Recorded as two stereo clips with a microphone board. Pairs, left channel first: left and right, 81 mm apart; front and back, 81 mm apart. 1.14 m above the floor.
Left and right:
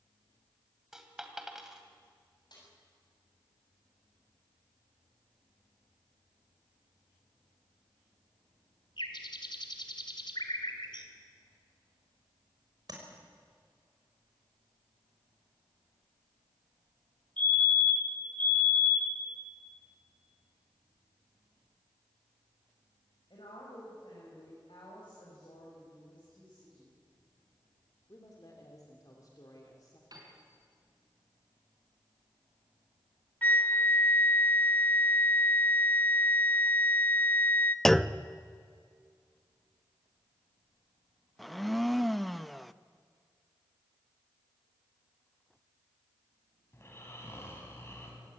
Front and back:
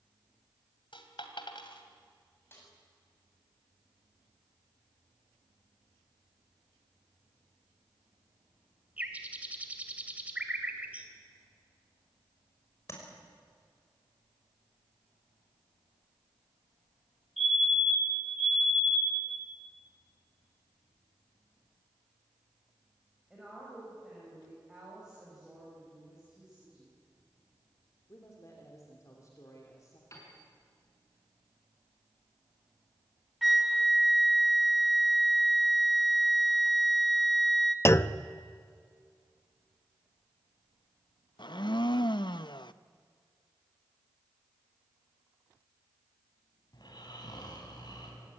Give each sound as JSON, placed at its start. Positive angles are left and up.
{"t": 0.9, "sound": "a dropped coin", "azimuth_deg": -5, "distance_m": 2.5}
{"t": 2.5, "sound": "a snare drum", "azimuth_deg": 60, "distance_m": 8.5}
{"t": 9.0, "sound": "a bird", "azimuth_deg": 105, "distance_m": 2.5}
{"t": 12.9, "sound": "tapping", "azimuth_deg": -55, "distance_m": 5.5}
{"t": 17.4, "sound": "a fire alarm", "azimuth_deg": -90, "distance_m": 8.0}
{"t": 23.3, "sound": "a woman speaking", "azimuth_deg": 95, "distance_m": 7.5}
{"t": 28.1, "sound": "a woman speaking", "azimuth_deg": 50, "distance_m": 3.0}
{"t": 30.1, "sound": "a piano", "azimuth_deg": -50, "distance_m": 5.0}
{"t": 33.4, "sound": "a flute", "azimuth_deg": 90, "distance_m": 0.6}
{"t": 37.9, "sound": "a clunk", "azimuth_deg": 10, "distance_m": 0.5}
{"t": 41.4, "sound": "a blender", "azimuth_deg": 0, "distance_m": 0.6}
{"t": 46.7, "sound": "snoring", "azimuth_deg": 30, "distance_m": 4.0}